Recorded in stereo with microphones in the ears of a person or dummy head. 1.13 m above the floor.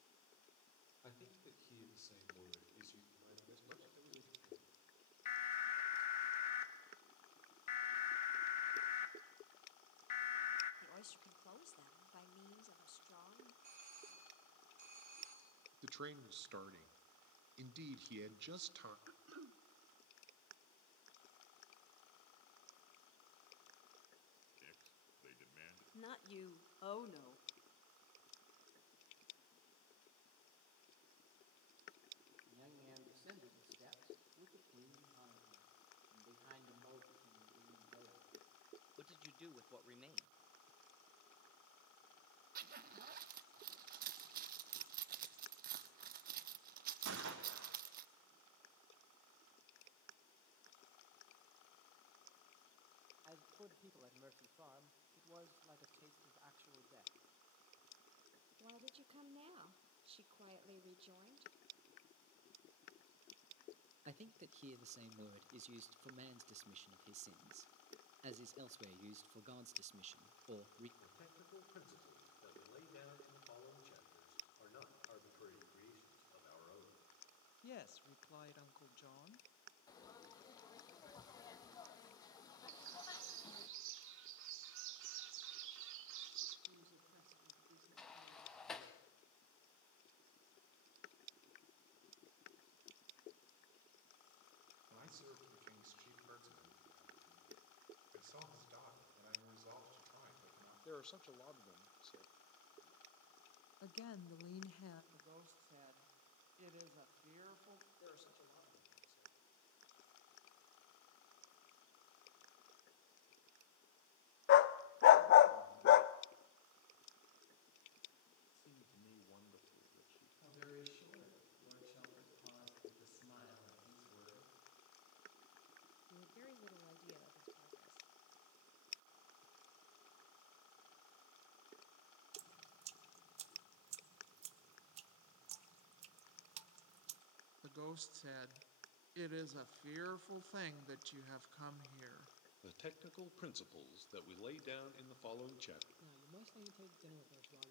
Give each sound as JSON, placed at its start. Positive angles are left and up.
{"t": 1.0, "sound": "a man speaking", "side_deg": 20, "distance_m": 3.5}
{"t": 3.1, "sound": "a man speaking", "side_deg": -60, "distance_m": 4.0}
{"t": 5.2, "sound": "an alarm", "side_deg": 45, "distance_m": 2.5}
{"t": 10.8, "sound": "a woman speaking", "side_deg": 75, "distance_m": 1.7}
{"t": 13.6, "sound": "a doorbell", "side_deg": -45, "distance_m": 2.5}
{"t": 15.8, "sound": "a man speaking", "side_deg": -55, "distance_m": 1.3}
{"t": 19.1, "sound": "throat clearing", "side_deg": -75, "distance_m": 0.7}
{"t": 24.6, "sound": "a man speaking", "side_deg": 55, "distance_m": 1.6}
{"t": 25.9, "sound": "a woman speaking", "side_deg": 30, "distance_m": 1.0}
{"t": 32.5, "sound": "a man speaking", "side_deg": -40, "distance_m": 3.0}
{"t": 39.0, "sound": "a man speaking", "side_deg": 0, "distance_m": 0.8}
{"t": 42.5, "sound": "a zipper", "side_deg": -45, "distance_m": 0.9}
{"t": 47.0, "sound": "a gunshot", "side_deg": -70, "distance_m": 2.0}
{"t": 53.2, "sound": "a man speaking", "side_deg": -10, "distance_m": 1.1}
{"t": 58.6, "sound": "a woman speaking", "side_deg": -25, "distance_m": 1.0}
{"t": 64.0, "sound": "a man speaking", "side_deg": -35, "distance_m": 0.7}
{"t": 71.0, "sound": "a man speaking", "side_deg": 65, "distance_m": 4.5}
{"t": 77.6, "sound": "a woman speaking", "side_deg": 55, "distance_m": 1.2}
{"t": 79.9, "sound": "frying", "side_deg": 20, "distance_m": 1.8}
{"t": 82.7, "sound": "a bird", "side_deg": -65, "distance_m": 1.4}
{"t": 86.7, "sound": "a woman speaking", "side_deg": -65, "distance_m": 3.0}
{"t": 88.0, "sound": "a sliding door", "side_deg": 0, "distance_m": 1.5}
{"t": 94.9, "sound": "a man speaking", "side_deg": -45, "distance_m": 5.5}
{"t": 100.8, "sound": "a man speaking", "side_deg": 5, "distance_m": 1.1}
{"t": 103.8, "sound": "a woman speaking", "side_deg": 75, "distance_m": 1.2}
{"t": 105.1, "sound": "a woman speaking", "side_deg": -40, "distance_m": 1.7}
{"t": 108.0, "sound": "a man speaking", "side_deg": 70, "distance_m": 4.5}
{"t": 114.5, "sound": "a dog barking", "side_deg": 40, "distance_m": 0.7}
{"t": 118.5, "sound": "a man speaking", "side_deg": 80, "distance_m": 2.0}
{"t": 120.4, "sound": "a woman speaking", "side_deg": 55, "distance_m": 7.0}
{"t": 126.1, "sound": "a woman speaking", "side_deg": 50, "distance_m": 1.3}
{"t": 132.3, "sound": "dripping", "side_deg": -30, "distance_m": 0.6}
{"t": 137.6, "sound": "a woman speaking", "side_deg": -55, "distance_m": 0.5}
{"t": 142.6, "sound": "a man speaking", "side_deg": 35, "distance_m": 1.8}
{"t": 146.0, "sound": "a man speaking", "side_deg": -25, "distance_m": 0.9}